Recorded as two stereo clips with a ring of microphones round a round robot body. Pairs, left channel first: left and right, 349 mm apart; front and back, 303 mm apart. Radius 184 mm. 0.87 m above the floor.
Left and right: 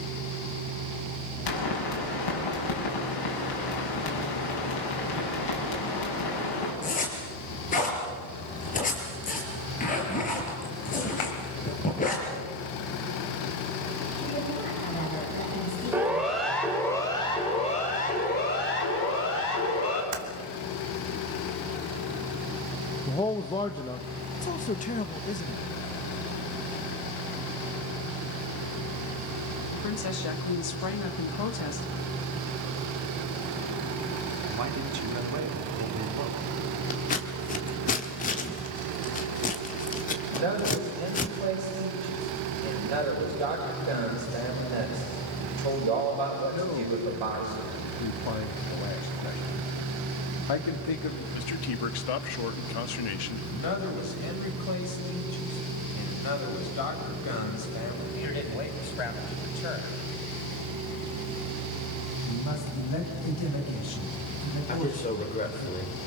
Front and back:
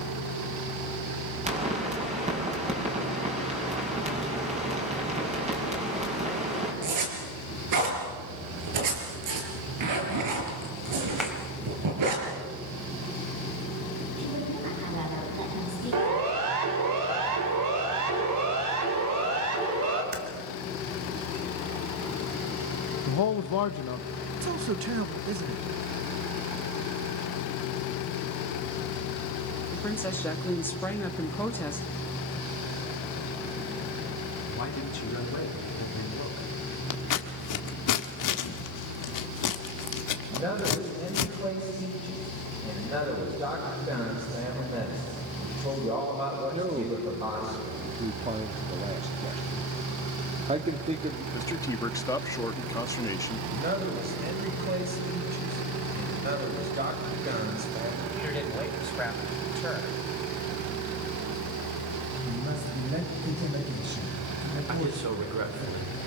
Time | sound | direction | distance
1.5 | a pop | 110° left | 7 m
6.8 | a zipper | 160° left | 5 m
11.2 | a clap | 90° left | 3.5 m
14.2 | a woman speaking | 160° left | 6.5 m
15.9 | a siren | 175° right | 4.5 m
20.1 | typing on a keyboard | 120° right | 2 m
23.1 | a man speaking | 15° left | 0.8 m
24.4 | a man speaking | 155° left | 0.8 m
29.7 | a woman speaking | 85° left | 1.8 m
34.5 | a man speaking | 50° right | 2.5 m
36.9 | scissors | 20° left | 1.5 m
40.3 | a man speaking | 105° right | 5 m
46.5 | a man speaking | 110° left | 1.6 m
51.3 | a man speaking | 80° left | 1.3 m
53.5 | a man speaking | 120° left | 5.5 m
58.1 | a man speaking | 85° left | 5.5 m
62.2 | a man speaking | 125° left | 5 m
64.7 | a man speaking | 160° left | 3.5 m